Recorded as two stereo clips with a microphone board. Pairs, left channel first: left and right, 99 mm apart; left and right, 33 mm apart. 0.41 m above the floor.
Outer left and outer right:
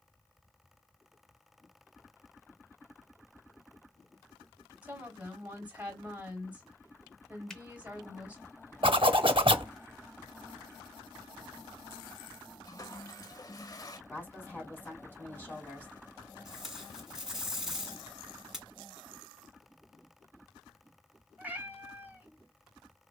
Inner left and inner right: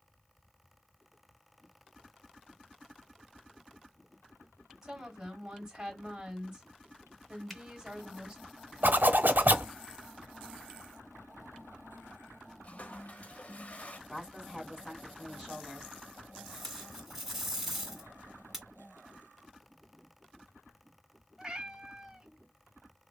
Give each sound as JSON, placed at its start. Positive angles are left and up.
{"t": 4.8, "sound": "a woman speaking", "side_deg": -20, "distance_m": 2.5}
{"t": 7.5, "sound": "a finger snap", "side_deg": 5, "distance_m": 0.8}
{"t": 8.8, "sound": "a zipper", "side_deg": -70, "distance_m": 0.8}
{"t": 12.6, "sound": "a toilet flushing", "side_deg": 40, "distance_m": 0.7}
{"t": 14.1, "sound": "a woman speaking", "side_deg": 20, "distance_m": 2.5}
{"t": 16.4, "sound": "tape being pulled", "side_deg": -5, "distance_m": 1.8}
{"t": 21.4, "sound": "a cat meowing", "side_deg": -20, "distance_m": 0.8}